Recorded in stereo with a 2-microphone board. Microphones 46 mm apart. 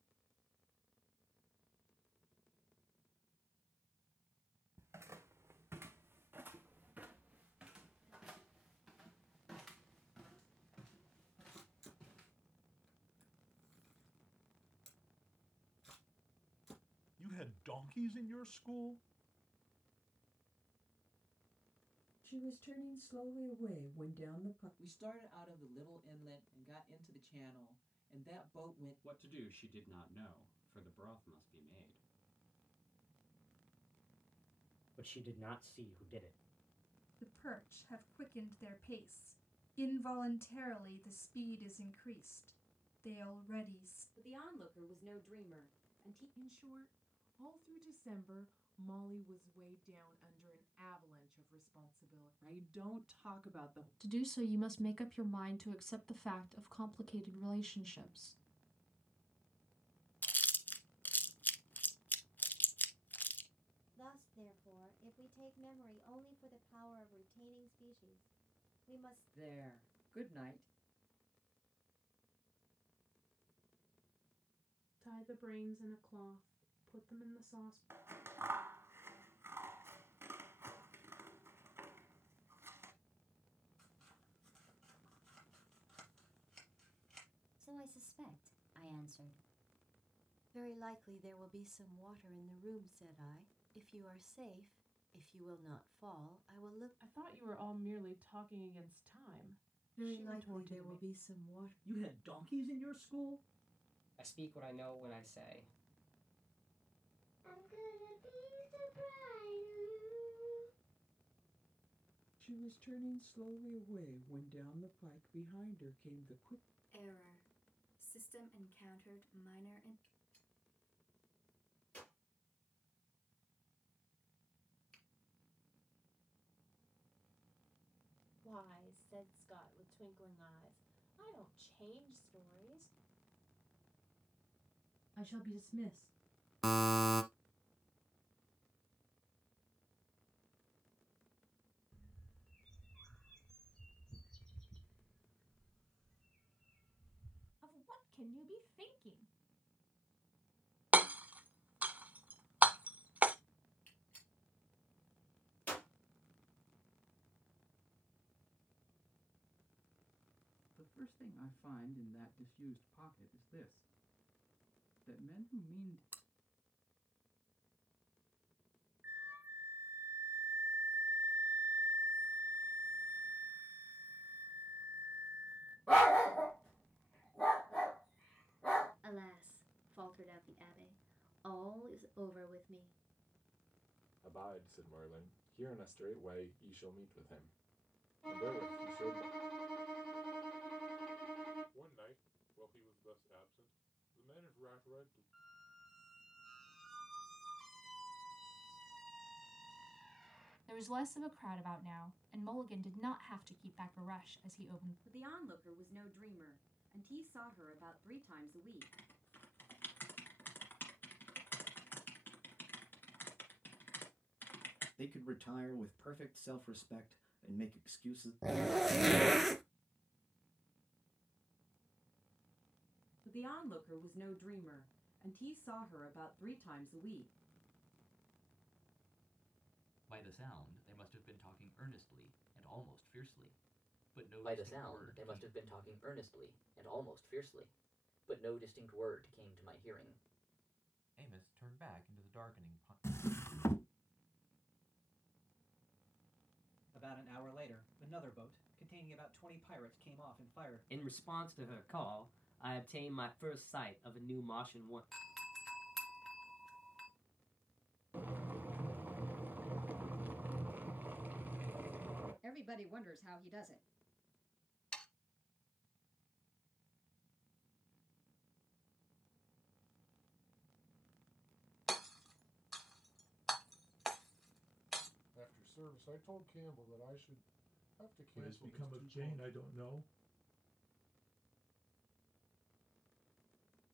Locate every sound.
4.8 s footsteps: 80° right, 1.5 m; by 12.3 s 20° left (ahead or behind), 3.5 m
11.5 s a camera shutter: 5° left (ahead or behind), 6 m
17.2 s a man speaking: 20° left (ahead or behind), 1.0 m
22.2 s a woman speaking: 50° left (ahead or behind), 3 m
24.8 s a woman speaking: 5° left (ahead or behind), 3.5 m
29.0 s a man speaking: 45° left (ahead or behind), 5 m
35.0 s a man speaking: 30° left (ahead or behind), 5 m
37.2 s a woman speaking: 60° left (ahead or behind), 2.5 m
44.2 s a woman speaking: 5° left (ahead or behind), 4 m
46.4 s a woman speaking: 5° right (ahead or behind), 1.6 m
52.4 s a woman speaking: 10° right (ahead or behind), 3 m
54.0 s a woman speaking: 10° left (ahead or behind), 1.8 m
60.2 s chewing: 40° left (ahead or behind), 0.7 m
64.0 s a woman speaking: 30° left (ahead or behind), 6 m
69.3 s a woman speaking: 5° left (ahead or behind), 3.5 m
75.0 s a woman speaking: 15° right (ahead or behind), 3 m
77.9 s scissors: 65° right (ahead or behind), 1.0 m
83.8 s scissors: 15° left (ahead or behind), 4.5 m
87.6 s a woman speaking: 15° right (ahead or behind), 1.5 m
90.5 s a woman speaking: 10° right (ahead or behind), 1.0 m
97.0 s a woman speaking: 25° right (ahead or behind), 1.2 m
100.0 s a woman speaking: 40° left (ahead or behind), 3 m
101.8 s a man speaking: 5° right (ahead or behind), 3 m
104.2 s a man speaking: 10° left (ahead or behind), 6 m
107.4 s singing: 15° left (ahead or behind), 4 m
112.4 s a woman speaking: 30° left (ahead or behind), 3.5 m
116.9 s a woman speaking: 45° left (ahead or behind), 3 m
120.0 s a gunshot: 30° left (ahead or behind), 5 m
124.9 s a finger snap: 20° left (ahead or behind), 4.5 m
128.4 s a woman speaking: 20° left (ahead or behind), 7 m
135.2 s a woman speaking: 20° left (ahead or behind), 4 m
136.6 s a buzzer: centre (ahead or behind), 1.1 m
141.9 s a bird: 15° left (ahead or behind), 1.5 m
147.6 s a woman speaking: 10° left (ahead or behind), 1.4 m
150.9 s hammering: 35° right (ahead or behind), 0.6 m
153.9 s a gunshot: 35° left (ahead or behind), 5 m
160.7 s a man speaking: 35° left (ahead or behind), 3 m
166.1 s chewing: 40° right (ahead or behind), 0.9 m
169.0 s a flute: 55° right (ahead or behind), 1.1 m
175.9 s a dog barking: 20° left (ahead or behind), 7.5 m
179.0 s a woman speaking: 25° right (ahead or behind), 2.5 m
184.2 s a man speaking: 30° left (ahead or behind), 7 m
188.2 s a violin: 15° left (ahead or behind), 5 m
191.7 s a man speaking: 35° left (ahead or behind), 7 m
195.3 s a squeak: 5° left (ahead or behind), 1.1 m
200.7 s a woman speaking: centre (ahead or behind), 1.4 m
205.1 s a woman speaking: 30° right (ahead or behind), 2.5 m
208.8 s writing: 45° left (ahead or behind), 1.7 m
215.0 s a man speaking: 25° left (ahead or behind), 4.5 m
218.4 s a zipper: centre (ahead or behind), 0.8 m
223.2 s a woman speaking: 45° left (ahead or behind), 2.5 m
230.1 s a man speaking: 35° left (ahead or behind), 1.9 m
234.4 s a man speaking: 35° left (ahead or behind), 7.5 m
241.2 s a man speaking: 30° right (ahead or behind), 1.8 m
243.0 s a drawer: 70° left (ahead or behind), 0.5 m
246.9 s a man speaking: 25° left (ahead or behind), 6 m
250.9 s a man speaking: 35° left (ahead or behind), 2 m
255.1 s a doorbell: 5° left (ahead or behind), 2 m
258.1 s boiling: 40° right (ahead or behind), 1.6 m
262.4 s a woman speaking: centre (ahead or behind), 3 m
264.9 s sawing: 20° left (ahead or behind), 0.7 m
271.9 s hammering: 5° left (ahead or behind), 1.2 m
275.4 s a man speaking: 40° left (ahead or behind), 6.5 m
278.4 s a man speaking: 15° left (ahead or behind), 7 m